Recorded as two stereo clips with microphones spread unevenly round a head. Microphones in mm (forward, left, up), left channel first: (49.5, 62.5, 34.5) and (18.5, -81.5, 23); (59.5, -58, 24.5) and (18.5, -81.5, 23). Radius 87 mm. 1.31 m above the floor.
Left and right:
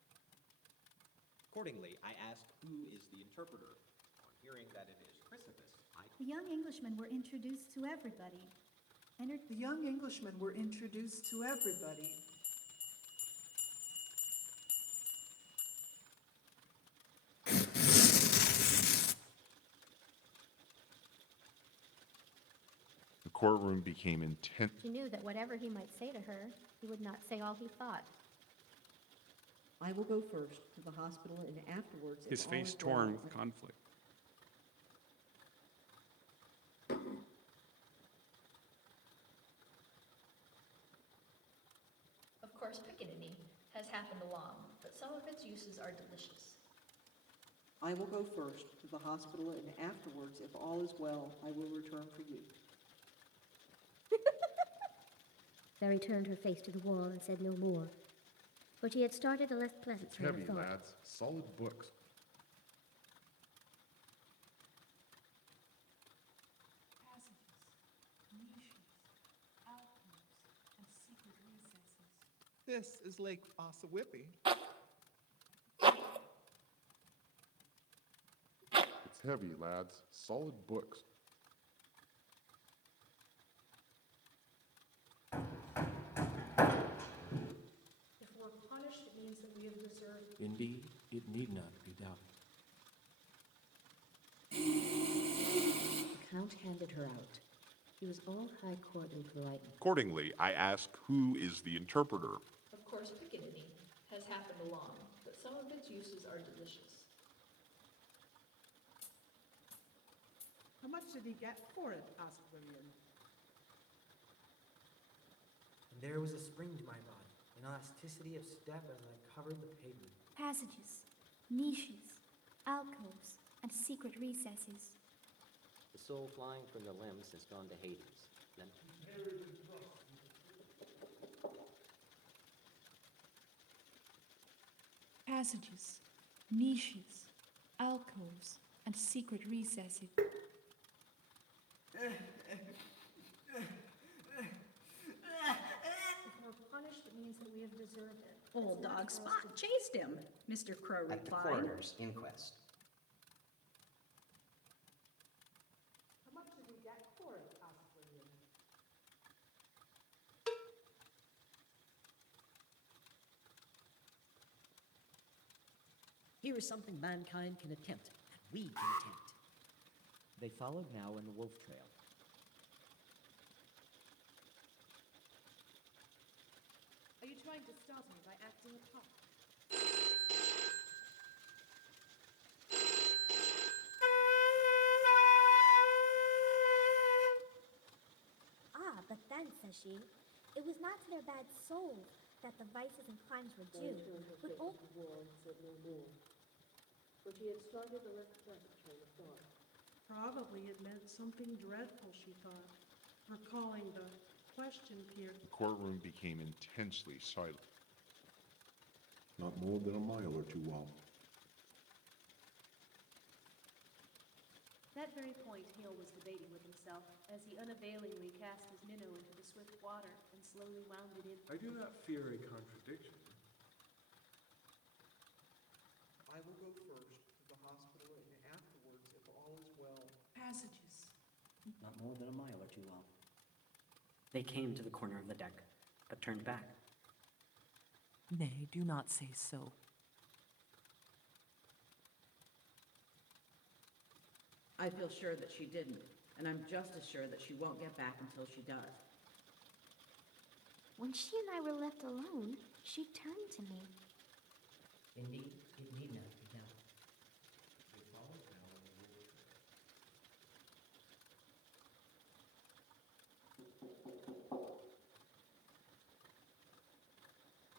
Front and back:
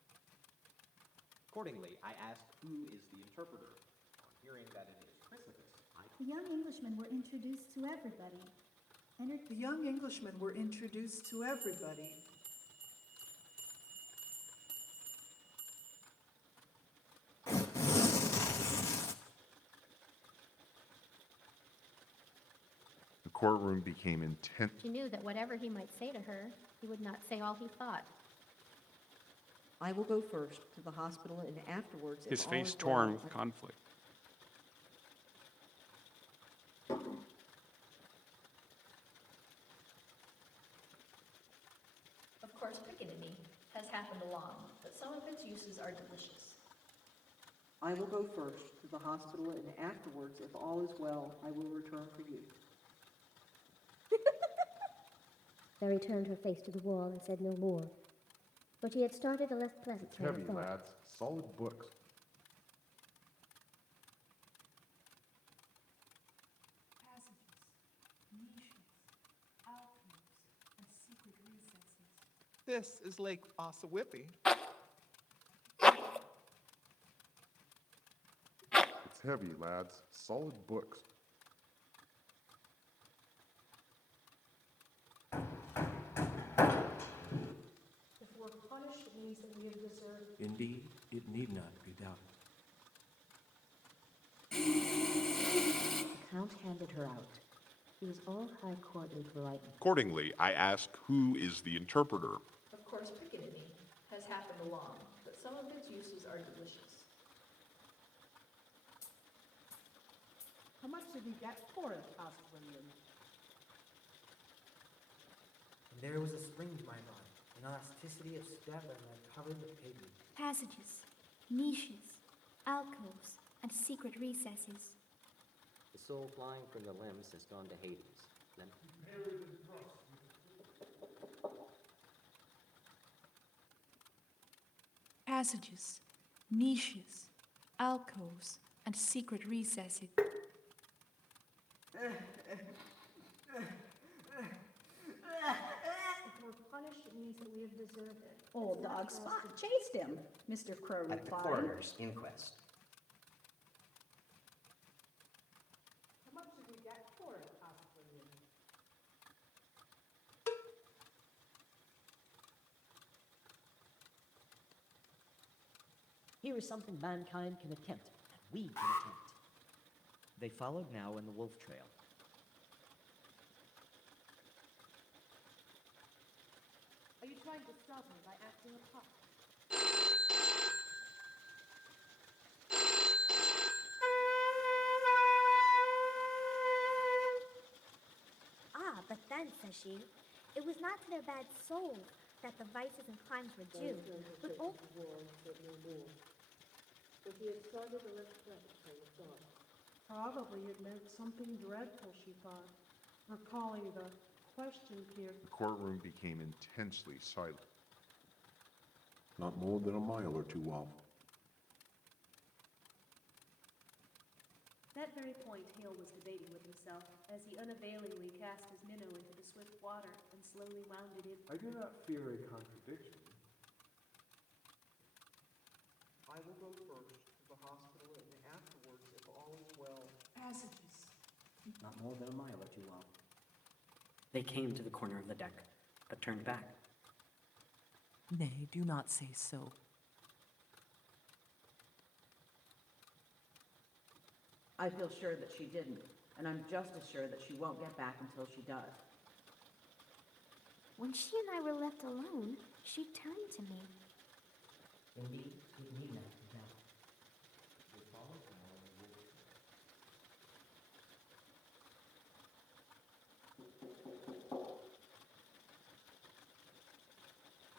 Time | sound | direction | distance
1.5 | a man speaking | 120° left | 1.2 m
6.2 | a woman speaking | 170° left | 2 m
9.5 | a woman speaking | 5° left | 3 m
11.2 | a bell | 120° left | 3.5 m
17.5 | tearing paper | 85° left | 0.8 m
23.2 | a man speaking | 25° left | 0.5 m
24.8 | a woman speaking | 25° right | 2.5 m
29.8 | a woman speaking | 65° right | 1.4 m
32.3 | a man speaking | 80° right | 0.8 m
36.9 | dishes clattering | 70° left | 1.3 m
42.4 | a woman speaking | 5° right | 8 m
47.8 | a woman speaking | 135° left | 3 m
54.1 | a giggle | 170° right | 0.6 m
55.8 | a woman speaking | 70° left | 0.8 m
60.0 | a man speaking | 110° left | 1.5 m
67.0 | a woman speaking | 10° right | 8.5 m
72.7 | a woman speaking | 80° right | 0.9 m
74.5 | a zipper | 50° right | 1.4 m
79.0 | a man speaking | 165° right | 0.7 m
85.3 | hammering | 5° left | 2.5 m
88.2 | a woman speaking | 90° left | 7 m
90.4 | a man speaking | 15° left | 2 m
94.5 | sawing | 50° right | 10 m
96.1 | a woman speaking | 120° left | 2 m
99.8 | a man speaking | 25° right | 0.8 m
102.7 | a woman speaking | 25° left | 4.5 m
109.0 | a dropped coin | 30° left | 4 m
110.8 | a woman speaking | 110° left | 3 m
115.9 | a man speaking | 10° right | 4 m
120.4 | a woman speaking | 25° right | 2.5 m
125.9 | a man speaking | 175° right | 1.2 m
128.8 | a man speaking | 30° left | 7 m
130.6 | knocking | 110° left | 3.5 m
135.3 | a woman speaking | 65° right | 1.6 m
140.2 | tapping | 85° right | 1.6 m
141.9 | crying | 125° left | 4 m
146.2 | a woman speaking | 110° left | 5 m
148.5 | a woman speaking | 80° left | 2 m
151.1 | a man speaking | 10° left | 3.5 m
156.2 | a woman speaking | 5° left | 5 m
160.5 | a cowbell | 10° right | 0.7 m
166.4 | a man speaking | 110° left | 1.2 m
168.8 | an alarm | 5° left | 3.5 m
170.4 | a man speaking | 50° right | 1.1 m
177.2 | a woman speaking | 125° left | 3 m
179.7 | a phone ringing | 80° right | 0.7 m
184.0 | a flute | 110° left | 0.7 m
188.7 | a woman speaking | 45° right | 1.2 m
193.7 | a woman speaking | 140° left | 3.5 m
200.1 | a woman speaking | 110° left | 3 m
205.4 | a man speaking | 30° left | 0.7 m
209.4 | a man speaking | 75° right | 1.6 m
214.9 | a woman speaking | 15° right | 3 m
221.5 | a man speaking | 95° left | 3.5 m
226.3 | a woman speaking | 115° left | 4.5 m
230.3 | a woman speaking | 80° left | 4 m
231.8 | a man speaking | 35° left | 3.5 m
234.3 | a man speaking | 25° right | 3 m
238.3 | a woman speaking | straight ahead | 0.9 m
244.8 | a woman speaking | 115° left | 1.9 m
251.0 | a woman speaking | 20° right | 1.7 m
255.2 | a man speaking | 50° left | 6.5 m
257.9 | a man speaking | 80° left | 7 m
263.6 | knocking | 10° left | 7 m